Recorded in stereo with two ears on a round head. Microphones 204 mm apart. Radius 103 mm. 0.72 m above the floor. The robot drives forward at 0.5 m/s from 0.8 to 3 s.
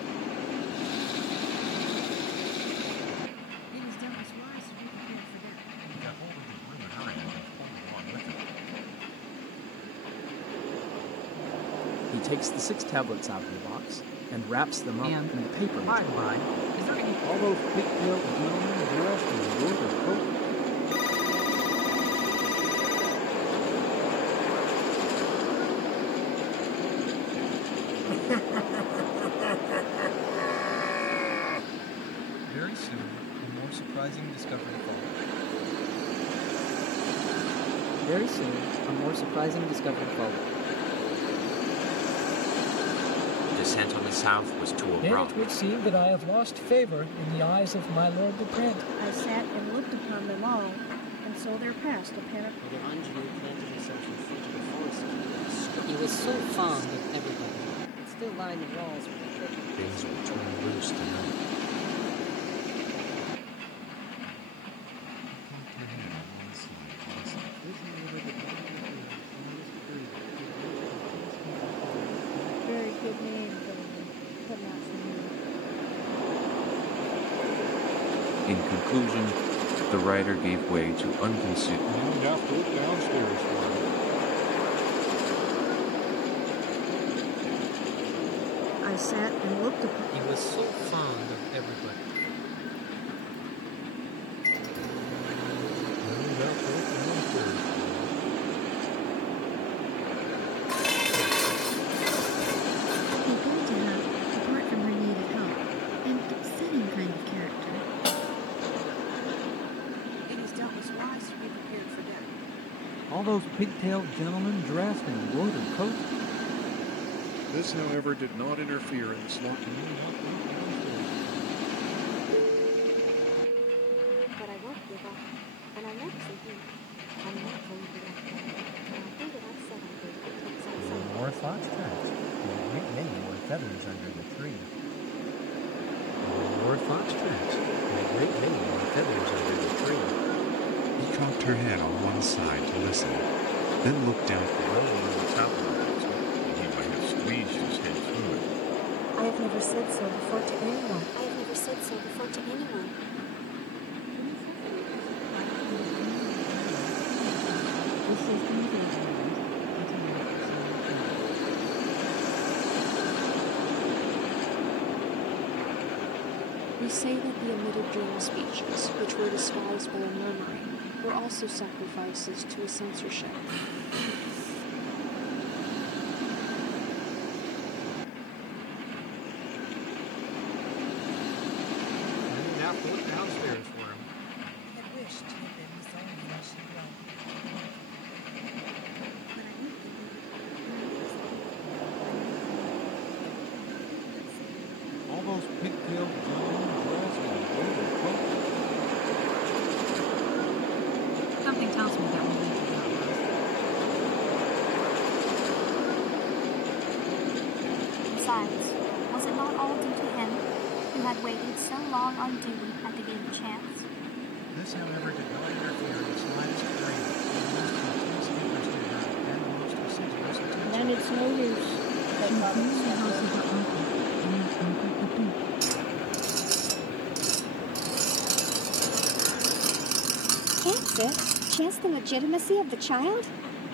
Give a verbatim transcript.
He takes the six tablets out of the box and wraps them up and in the paper. By the by, is there any... All those pigtailed gentlemen dressed in wood or coat? Very soon, a more surprising discovery followed. Very soon, a more surprising discovery followed. Descent on the south was too abrupt. It would seem that I have lost favor in the eyes of my Lord the Print. I sat and looked upon them all, and so there passed a pair of... The engineer planted himself in front of the forest. He was so fond of everybody. It still lined the walls with the church. Things were turned loose tonight. Very good name, but not for me. In conclusion, the writer gave way to unconsidered. You have to look downstairs for it. I sat and looked upon. He was so fond of everybody. You have to look downstairs for it. All those pigtailed gentlemen dressed in wood or coat? This, however, did not interfere in slocking me up. But I won't give up, and I never say here. I'm not going to give up. And I think that I said I would. Take some sun. More foxtrots. There are a great many more feathers under the tree. More foxtrots. There are a great many more feathers under the tree. He cocked her head on one side to listen, then looked down below on the top of the box, and he might have squeezed his head through it. I have never said so before to anyone. I have never said so before to anyone. We say that the omitted dream speeches, which were disguised by a murmuring, were also sacrifices to a censorship. You didn't have to look downstairs for him. I had wished to have been his own flesh and blood. But I knew he would. All those pigtailed gentlemen dressed in wood or coat? Something tells me that we need to go. Besides, was it not all due to him, who had waited so long on duty at the gate of chance? This, however, did not interfere in his life's dream, and most intense interest in her, and most assiduous attention. Then it's no use. She cleaned the house of her uncle, and Uncle Pepin. Cancer? She has the legitimacy of the child?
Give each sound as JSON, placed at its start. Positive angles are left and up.
{"t": 3.7, "sound": "a woman speaking", "side_deg": 70}
{"t": 5.9, "sound": "a man speaking", "side_deg": 80}
{"t": 12.1, "sound": "a man speaking", "side_deg": -15}
{"t": 15.0, "sound": "a man speaking", "side_deg": -75}
{"t": 17.2, "sound": "a man speaking", "side_deg": 15}
{"t": 20.9, "sound": "a phone ringing", "side_deg": 80}
{"t": 28.1, "sound": "laughter", "side_deg": 10}
{"t": 32.5, "sound": "a man speaking", "side_deg": 45}
{"t": 38.0, "sound": "a man speaking", "side_deg": -15}
{"t": 43.5, "sound": "a man speaking", "side_deg": 75}
{"t": 45.0, "sound": "a man speaking", "side_deg": 45}
{"t": 49.0, "sound": "a woman speaking", "side_deg": -40}
{"t": 52.6, "sound": "a woman speaking", "side_deg": 35}
{"t": 55.9, "sound": "a man speaking", "side_deg": -25}
{"t": 58.0, "sound": "a man speaking", "side_deg": 0}
{"t": 59.8, "sound": "a man speaking", "side_deg": 60}
{"t": 65.3, "sound": "a man speaking", "side_deg": 75}
{"t": 67.6, "sound": "a man speaking", "side_deg": -35}
{"t": 72.7, "sound": "a woman speaking", "side_deg": 15}
{"t": 78.5, "sound": "a man speaking", "side_deg": 0}
{"t": 81.9, "sound": "a man speaking", "side_deg": -30}
{"t": 88.8, "sound": "a woman speaking", "side_deg": -15}
{"t": 90.1, "sound": "a man speaking", "side_deg": -50}
{"t": 92.1, "sound": "a microwave", "side_deg": 20}
{"t": 96.0, "sound": "a man speaking", "side_deg": -45}
{"t": 100.7, "sound": "dishes clattering", "side_deg": 0}
{"t": 103.3, "sound": "a woman speaking", "side_deg": -55}
{"t": 108.0, "sound": "a snare drum", "side_deg": 25}
{"t": 110.3, "sound": "a woman speaking", "side_deg": -60}
{"t": 113.1, "sound": "a man speaking", "side_deg": 10}
{"t": 117.5, "sound": "a man speaking", "side_deg": -40}
{"t": 119.7, "sound": "a man speaking", "side_deg": -65}
{"t": 122.3, "sound": "an alarm", "side_deg": -55}
{"t": 124.4, "sound": "a woman speaking", "side_deg": 0}
{"t": 130.8, "sound": "a man speaking", "side_deg": -15}
{"t": 136.2, "sound": "a man speaking", "side_deg": 60}
{"t": 141.0, "sound": "a man speaking", "side_deg": -50}
{"t": 144.6, "sound": "a man speaking", "side_deg": 50}
{"t": 149.2, "sound": "a woman speaking", "side_deg": -10}
{"t": 151.2, "sound": "a woman speaking", "side_deg": 25}
{"t": 154.2, "sound": "a woman speaking", "side_deg": -55}
{"t": 158.1, "sound": "a woman speaking", "side_deg": -75}
{"t": 166.8, "sound": "a woman speaking", "side_deg": -35}
{"t": 173.5, "sound": "throat clearing", "side_deg": -65}
{"t": 182.3, "sound": "a man speaking", "side_deg": 70}
{"t": 184.7, "sound": "a woman speaking", "side_deg": 40}
{"t": 189.3, "sound": "a woman speaking", "side_deg": -65}
{"t": 195.1, "sound": "a man speaking", "side_deg": 25}
{"t": 201.4, "sound": "a woman speaking", "side_deg": -75}
{"t": 208.1, "sound": "a woman speaking", "side_deg": 10}
{"t": 214.5, "sound": "a man speaking", "side_deg": 60}
{"t": 220.7, "sound": "a woman speaking", "side_deg": -25}
{"t": 222.2, "sound": "a woman speaking", "side_deg": 60}
{"t": 225.6, "sound": "a clink", "side_deg": -75}
{"t": 230.6, "sound": "a woman speaking", "side_deg": -25}